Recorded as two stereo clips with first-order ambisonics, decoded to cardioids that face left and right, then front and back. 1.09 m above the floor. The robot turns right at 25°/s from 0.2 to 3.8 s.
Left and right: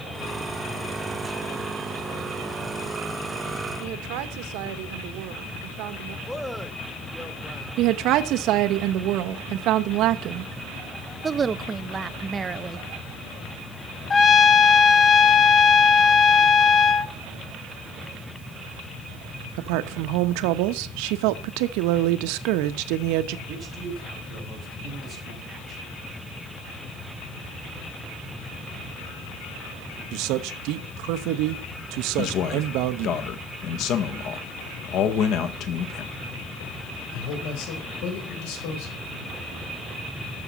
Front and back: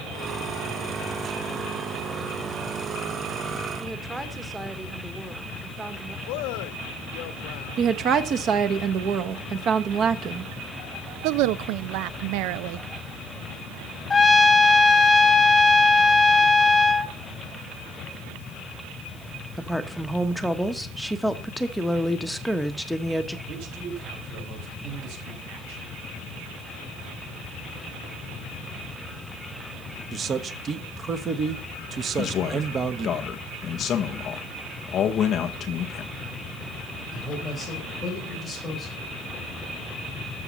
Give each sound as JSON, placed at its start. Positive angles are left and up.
{"t": 3.8, "sound": "a woman speaking", "azimuth_deg": -100, "distance_m": 1.5}
{"t": 6.3, "sound": "a man speaking", "azimuth_deg": 5, "distance_m": 1.2}
{"t": 7.8, "sound": "a woman speaking", "azimuth_deg": -125, "distance_m": 1.3}
{"t": 11.2, "sound": "a woman speaking", "azimuth_deg": -160, "distance_m": 0.5}
{"t": 14.1, "sound": "a trumpet", "azimuth_deg": 65, "distance_m": 0.7}
{"t": 19.6, "sound": "a woman speaking", "azimuth_deg": -90, "distance_m": 1.0}
{"t": 23.5, "sound": "a man speaking", "azimuth_deg": -165, "distance_m": 5.0}
{"t": 30.1, "sound": "a man speaking", "azimuth_deg": -115, "distance_m": 1.0}
{"t": 32.2, "sound": "a man speaking", "azimuth_deg": 55, "distance_m": 1.5}
{"t": 37.1, "sound": "a man speaking", "azimuth_deg": 80, "distance_m": 4.5}